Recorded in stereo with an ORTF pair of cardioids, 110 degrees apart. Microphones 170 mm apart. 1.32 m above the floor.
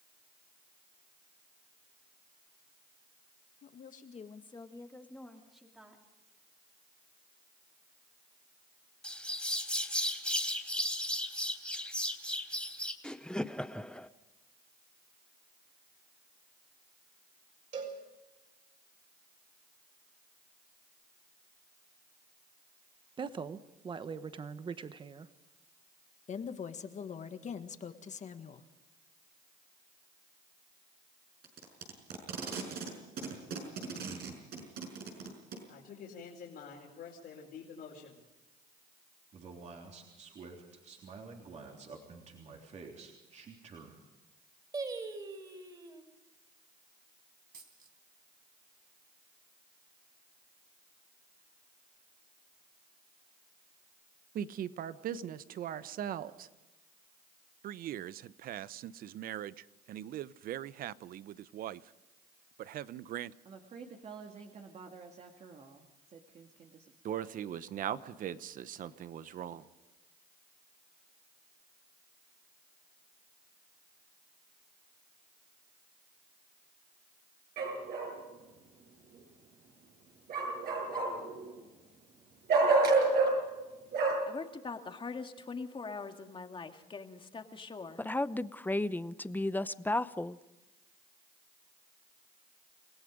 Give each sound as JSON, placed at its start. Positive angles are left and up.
{"t": 3.6, "sound": "a woman speaking", "azimuth_deg": 60, "distance_m": 1.8}
{"t": 9.0, "sound": "a bird", "azimuth_deg": 5, "distance_m": 3.5}
{"t": 13.0, "sound": "laughter", "azimuth_deg": 5, "distance_m": 0.6}
{"t": 17.7, "sound": "a cowbell", "azimuth_deg": -45, "distance_m": 6.5}
{"t": 23.2, "sound": "a woman speaking", "azimuth_deg": -30, "distance_m": 1.2}
{"t": 26.3, "sound": "a woman speaking", "azimuth_deg": 45, "distance_m": 1.6}
{"t": 31.4, "sound": "tape being pulled", "azimuth_deg": -70, "distance_m": 5.5}
{"t": 35.7, "sound": "a man speaking", "azimuth_deg": 65, "distance_m": 4.5}
{"t": 39.3, "sound": "a man speaking", "azimuth_deg": -45, "distance_m": 3.5}
{"t": 44.7, "sound": "singing", "azimuth_deg": -25, "distance_m": 5.0}
{"t": 47.5, "sound": "a dropped coin", "azimuth_deg": -60, "distance_m": 3.5}
{"t": 54.4, "sound": "a woman speaking", "azimuth_deg": -60, "distance_m": 1.1}
{"t": 57.6, "sound": "a man speaking", "azimuth_deg": -60, "distance_m": 0.7}
{"t": 63.5, "sound": "a woman speaking", "azimuth_deg": -40, "distance_m": 2.0}
{"t": 67.0, "sound": "a man speaking", "azimuth_deg": -55, "distance_m": 1.1}
{"t": 77.6, "sound": "a dog barking", "azimuth_deg": -65, "distance_m": 7.5}
{"t": 84.3, "sound": "a woman speaking", "azimuth_deg": 30, "distance_m": 2.0}
{"t": 88.0, "sound": "a woman speaking", "azimuth_deg": 10, "distance_m": 0.7}